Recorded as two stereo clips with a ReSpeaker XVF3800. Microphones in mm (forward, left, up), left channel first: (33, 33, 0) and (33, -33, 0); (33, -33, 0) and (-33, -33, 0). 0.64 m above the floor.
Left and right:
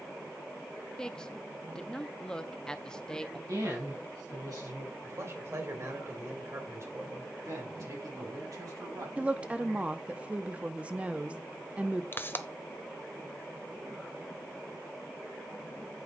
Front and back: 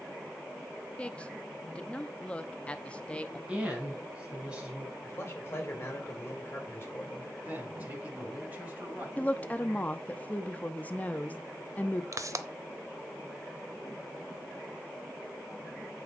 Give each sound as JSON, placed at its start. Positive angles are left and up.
{"t": 1.0, "sound": "a man speaking", "azimuth_deg": 35, "distance_m": 0.5}
{"t": 3.5, "sound": "a woman speaking", "azimuth_deg": -105, "distance_m": 5.0}
{"t": 5.0, "sound": "a man speaking", "azimuth_deg": -50, "distance_m": 2.5}
{"t": 7.5, "sound": "a man speaking", "azimuth_deg": -115, "distance_m": 5.0}
{"t": 9.2, "sound": "a woman speaking", "azimuth_deg": -40, "distance_m": 0.7}
{"t": 12.1, "sound": "a pop", "azimuth_deg": 145, "distance_m": 0.7}